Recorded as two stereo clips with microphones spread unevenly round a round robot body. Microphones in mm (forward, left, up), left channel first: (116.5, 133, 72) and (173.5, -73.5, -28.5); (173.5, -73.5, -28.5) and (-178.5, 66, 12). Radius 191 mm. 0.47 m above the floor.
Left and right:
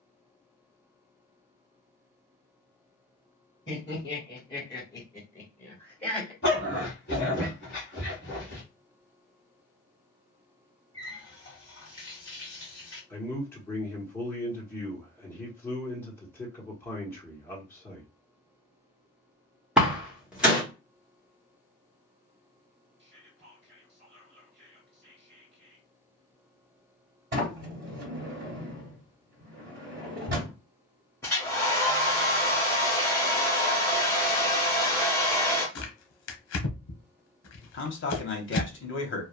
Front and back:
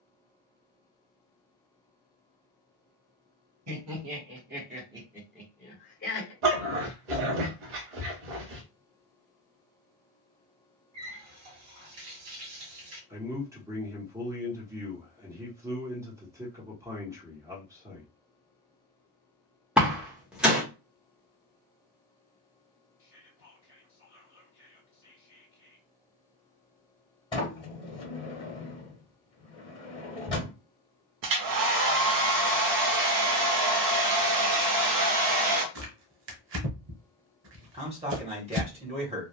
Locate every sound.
3.7 s laughter: 165° right, 1.5 m; by 6.3 s 20° right, 1.3 m
6.4 s a dog barking: 170° left, 1.1 m
10.9 s a running tap: 175° left, 1.7 m
13.1 s a man speaking: 115° right, 0.8 m
19.8 s a door slam: 105° right, 0.7 m
23.0 s whispering: 115° right, 1.3 m
27.3 s a sliding door: 95° right, 1.3 m
31.2 s a hair dryer: 160° right, 0.6 m
35.8 s tearing paper: 100° left, 0.7 m
37.7 s a man speaking: 90° left, 1.0 m